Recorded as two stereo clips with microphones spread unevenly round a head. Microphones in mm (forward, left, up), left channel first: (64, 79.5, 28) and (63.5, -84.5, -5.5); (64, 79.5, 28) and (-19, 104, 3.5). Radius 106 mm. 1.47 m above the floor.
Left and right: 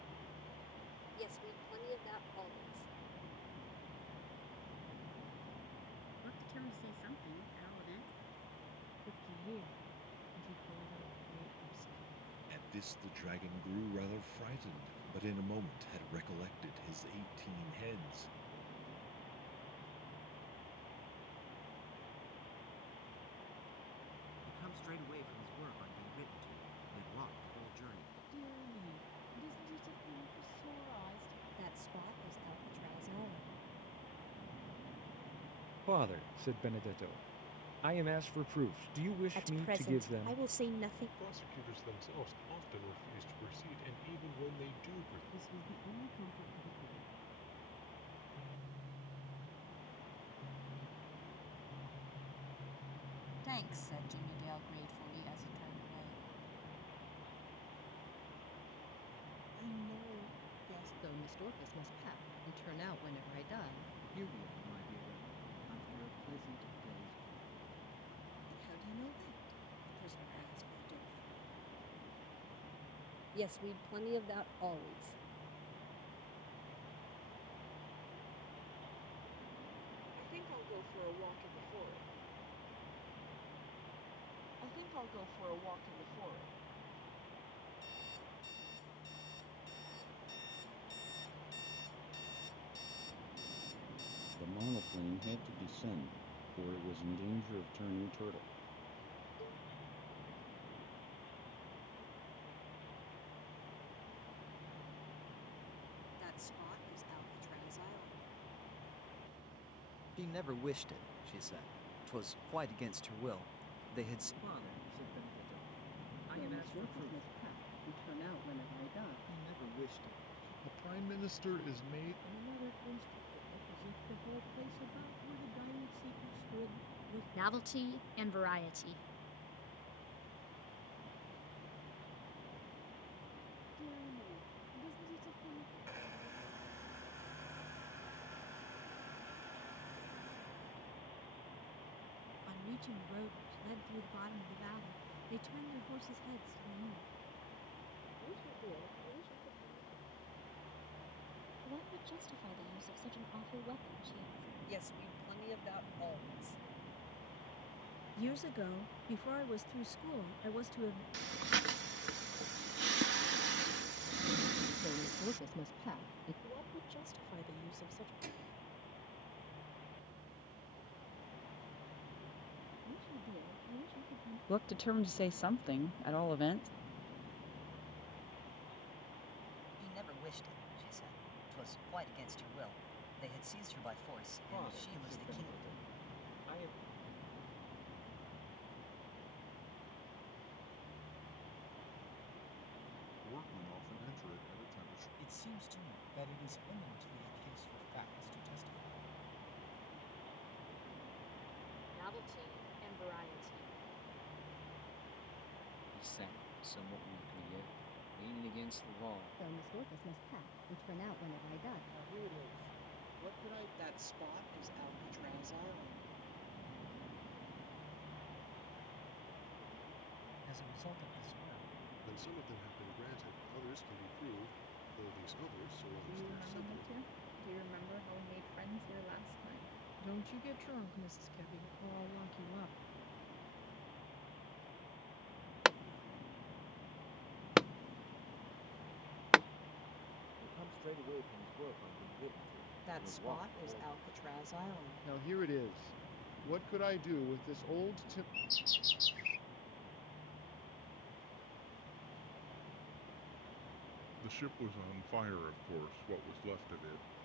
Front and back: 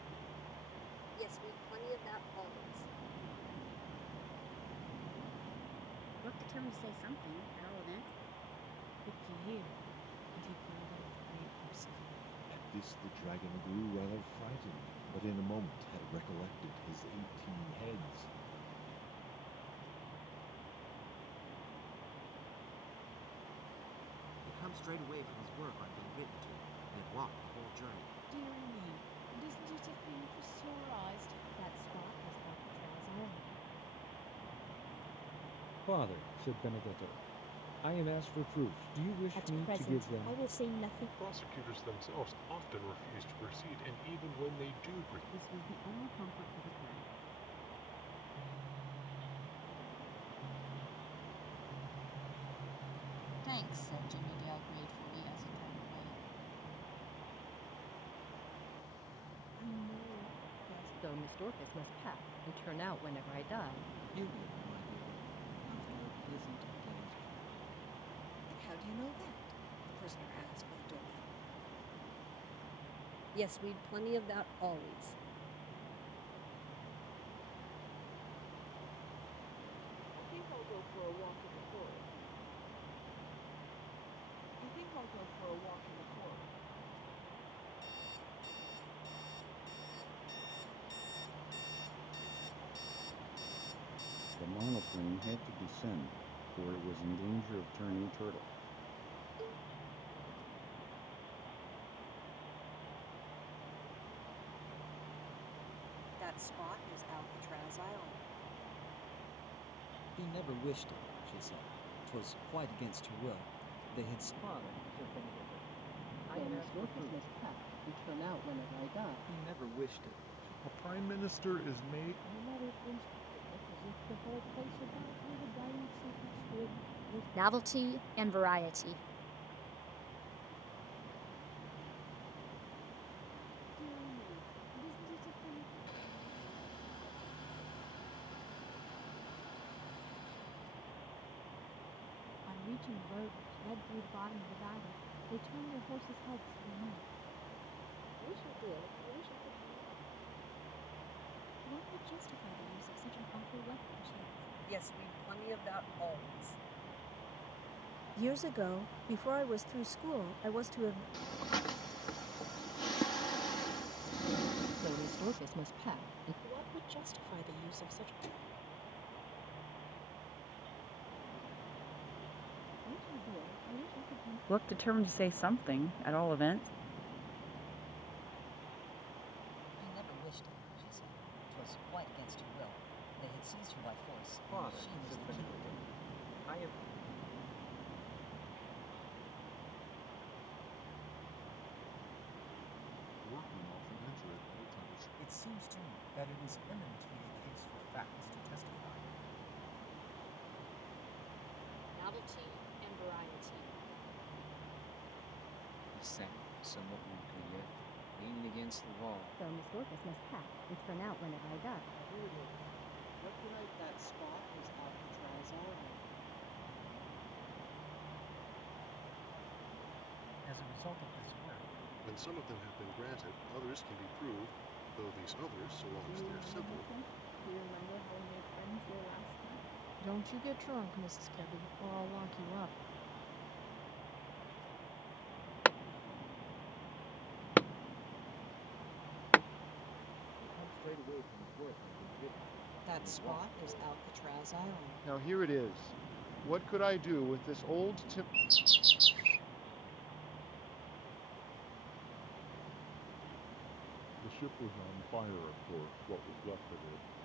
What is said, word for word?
Yes, we have plenty of that always. You'll have to tell him to say something at all events. Look here. Have you heard of Great Lucifer? At this the dragon grew rather frightened, but in a moment had recollected his eighteen heads. They come straight away from his work on Ben Brittington. They've walked the whole journey. Dear me, and isn't it a thing for sore eyes to have that scrap as perpetrator's own? Father, said Benedetto, I am asked for proofs. Do you wish At me present, to give them? I will say nothing. Prosecutors themselves often refuse to proceed, and even when they do proceed, this was the only comfort for the colonel. Thanks, said Jimmie Dale gratefully as he turned away. I know best. So Miss Dorcas must pass and turn out whenever I die. Julia, my dear, have heard pleasant things of her. And how do you know that? The prisoner asked with doleful. Yes, we'd plenty of that always. I think I'll go for a walk in the forest. I think I'll go for a walk in the forest. The monoplane had to descend, for it was in danger of turning turtle. That spot was Alcatraz Island. She never wished it, she said. 'Twas quite against her will. They had... Father, said Benedetto, I am asked for proof. Must pass and turn out whenever I die. She never wished it. A prime minister is made... On a matter of principle, as if the whole place about where the dying seeker stood was... Novelty and variety. Dear me, and isn't it a thing for... On reaching the road which led through the bottom of the valley, they turned their horses' heads to the north. I wish I did. I wish I could fly. What would justify the use of such an awful weapon, she asked. Yes, we'd plenty of that always. Years ago, before I was through school, I was to have... So Miss Dorcas must pass. What would justify the use of such... I wish I did. I wish I could... Look determined to say something, at all events. He never wished it, she said. 'Twas quite against her will. They had seized her by force, and Father, she was the Benedetto. I am... Workmen often enter it at a temperature. It seems to me that it is eminently a case for facts to testify. Novelty and variety. He sat, somewhat weakly yet, leaning against the wall. So Miss Dorcas must pass and turn out whenever I die. Now here it is. What can I... That spot was Alcatraz Island. As a result of this work... When some of them have been granted, others can be proved, though these others, so long as they're simple... Anything? Do you remember how we made friends here last time? Don't you get drunk, Missus Kebby, or I'll lock you up. They come straight away from his work on Ben Brittington. That spot is Alcatraz Island. Now here it is. What could I do with this old tim... The ship was on fire, of course, what was left of it.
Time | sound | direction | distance
1.2 | a woman speaking | 30° left | ?
6.2 | a woman speaking | 115° left | ?
9.1 | a woman speaking | 170° left | ?
12.5 | a man speaking | 75° right | ?
24.4 | a man speaking | 120° left | ?
28.3 | a woman speaking | 160° left | ?
31.6 | a woman speaking | 55° right | ?
35.9 | a man speaking | 50° right | ?
39.4 | a woman speaking | 50° right | ?
41.2 | a man speaking | 60° left | ?
45.3 | a woman speaking | 50° left | ?
48.1 | a phone buzzing | 130° left | ?
53.4 | a woman speaking | 20° left | ?
59.5 | a woman speaking | 40° right | ?
61.0 | a woman speaking | 60° left | ?
64.1 | a man speaking | straight behind | ?
68.5 | a woman speaking | 70° left | ?
73.3 | a woman speaking | 160° right | ?
80.2 | a woman speaking | 55° right | ?
84.6 | a woman speaking | 25° right | ?
87.8 | an alarm clock | 25° left | ?
94.4 | a man speaking | 145° right | ?
99.4 | a cowbell | 130° left | ?
106.2 | a woman speaking | 95° left | ?
110.2 | a man speaking | 10° right | ?
114.4 | a man speaking | 105° right | ?
116.3 | a woman speaking | 130° left | ?
119.3 | a man speaking | 90° left | ?
120.6 | a man speaking | 50° left | ?
122.2 | a man speaking | 130° right | ?
127.3 | a woman speaking | 115° left | ?
133.8 | a woman speaking | 25° left | ?
135.9 | a blender | 15° right | ?
142.5 | a woman speaking | 110° right | ?
148.2 | a woman speaking | 145° left | ?
151.7 | a woman speaking | 25° right | ?
154.7 | a woman speaking | 45° left | ?
158.2 | a woman speaking | 100° left | ?
161.1 | breathing | 80° right | ?
164.8 | a woman speaking | 160° left | ?
166.4 | a woman speaking | 155° left | ?
168.2 | a microwave | 60° right | ?
172.8 | a woman speaking | 130° right | ?
174.5 | a woman speaking | 40° left | ?
179.8 | a man speaking | 5° left | ?
184.5 | a man speaking | 40° left | ?
193.2 | a man speaking | 20° left | ?
195.2 | a man speaking | 45° left | ?
201.9 | a woman speaking | 175° left | ?
205.9 | a man speaking | 30° left | ?
209.4 | a woman speaking | 45° left | ?
211.9 | a man speaking | 40° right | ?
213.8 | a woman speaking | 60° right | ?
220.4 | a man speaking | 50° left | ?
222.0 | a man speaking | 80° left | ?
226.1 | a woman speaking | 55° right | ?
230.0 | a woman speaking | 110° left | ?
235.7 | a clap | 10° left | ?
240.4 | a man speaking | 30° right | ?
242.9 | a woman speaking | straight behind | ?
245.1 | a man speaking | 60° left | ?
248.3 | a bird | 145° left | ?
254.2 | a man speaking | 75° right | ?